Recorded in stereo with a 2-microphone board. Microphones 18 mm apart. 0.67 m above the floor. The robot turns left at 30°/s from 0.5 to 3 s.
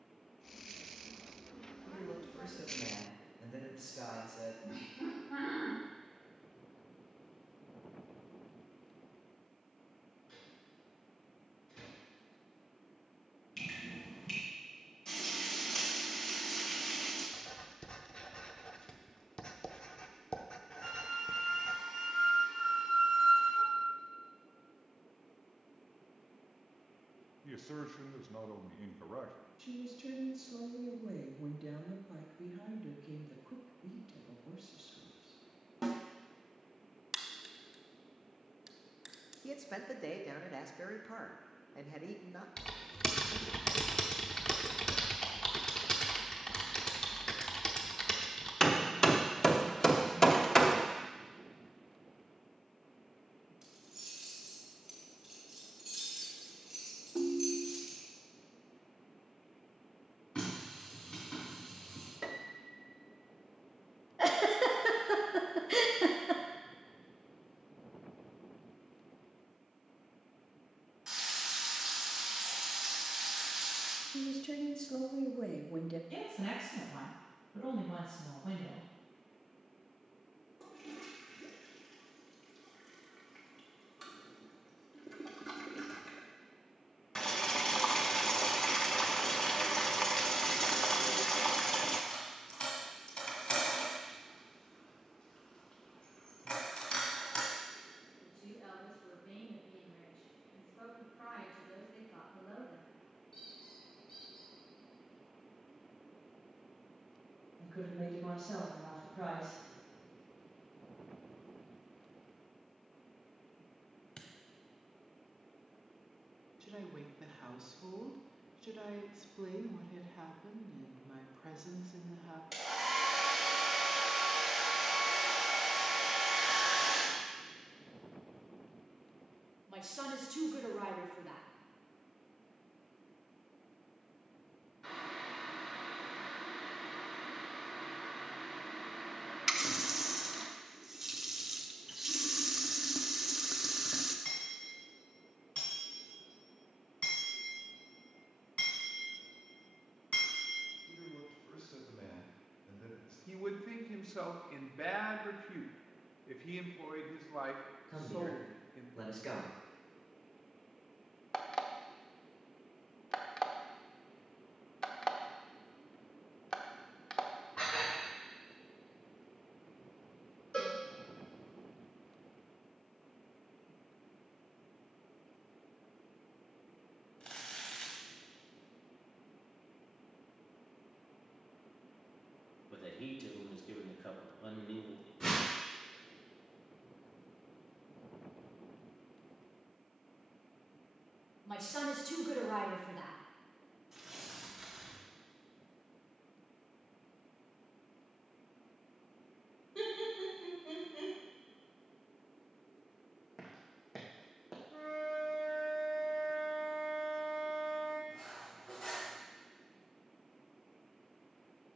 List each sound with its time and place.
1.9 s a man speaking: 65° left, 3 m; by 4.5 s 30° left, 3 m
4.6 s laughter: 70° left (ahead or behind), 2.5 m
10.3 s a microwave: 40° left (ahead or behind), 4.5 m
13.6 s dripping: 20° left (ahead or behind), 3 m
15.1 s frying: 45° left (ahead or behind), 4.5 m
17.3 s writing: 65° left (ahead or behind), 0.6 m
20.8 s a flute: 40° right (ahead or behind), 1.6 m
27.4 s a man speaking: 10° left (ahead or behind), 0.6 m
29.6 s a woman speaking: 20° right (ahead or behind), 1.1 m
35.8 s a snare drum: 5° right (ahead or behind), 0.9 m
37.1 s a crack: 30° right (ahead or behind), 0.8 m
39.4 s a man speaking: 15° left (ahead or behind), 0.6 m
42.6 s typing on a keyboard: 40° left (ahead or behind), 0.8 m
48.6 s hammering: 30° left (ahead or behind), 0.7 m
53.6 s keys jangling: 20° right (ahead or behind), 3 m
57.1 s a ringtone: 25° left (ahead or behind), 0.5 m
60.4 s a running tap: 60° left (ahead or behind), 3.5 m
62.2 s a piano: 25° right (ahead or behind), 0.6 m
64.2 s a giggle: 10° right (ahead or behind), 0.8 m
71.1 s frying: 25° right (ahead or behind), 2.5 m
74.1 s a woman speaking: 45° left (ahead or behind), 0.9 m
76.1 s a woman speaking: 40° left (ahead or behind), 3.5 m
80.6 s a toilet flushing: 10° left (ahead or behind), 1.3 m
87.2 s boiling: 40° left (ahead or behind), 0.9 m
92.1 s a dropped coin: 65° left (ahead or behind), 1.8 m
98.2 s a woman speaking: 60° left (ahead or behind), 2 m
103.3 s a squeak: 45° left (ahead or behind), 1.8 m
107.6 s a woman speaking: 15° left (ahead or behind), 4 m
114.2 s a dropped coin: 45° left (ahead or behind), 0.9 m
116.6 s a woman speaking: 35° right (ahead or behind), 0.9 m
122.5 s a hair dryer: 5° right (ahead or behind), 2.5 m
129.7 s a woman speaking: 25° right (ahead or behind), 1.6 m
134.8 s boiling: 20° left (ahead or behind), 1.6 m
139.5 s a running tap: 15° right (ahead or behind), 0.6 m
144.2 s hammering: 80° left, 3.5 m
150.9 s a man speaking: 70° left (ahead or behind), 2.5 m
153.3 s a man speaking: 25° left (ahead or behind), 1.0 m
157.9 s a man speaking: 40° left (ahead or behind), 2.5 m
161.3 s an alarm clock: 45° left (ahead or behind), 0.7 m
167.6 s dishes clattering: 75° left (ahead or behind), 4 m
170.5 s a cowbell: 75° left (ahead or behind), 3 m
177.2 s crumpling: 65° left (ahead or behind), 1.7 m
182.7 s a man speaking: 50° left (ahead or behind), 1.6 m
185.2 s a whoosh: 35° left (ahead or behind), 2.5 m
191.4 s a woman speaking: 15° left (ahead or behind), 2 m
193.9 s tearing paper: 10° right (ahead or behind), 1.5 m
199.8 s laughter: 40° left (ahead or behind), 3 m
203.4 s footsteps: centre (ahead or behind), 2.5 m; by 204.6 s 15° left (ahead or behind), 2.5 m
204.7 s a flute: 35° left (ahead or behind), 1.2 m
208.1 s cutlery clinking: 40° left (ahead or behind), 3 m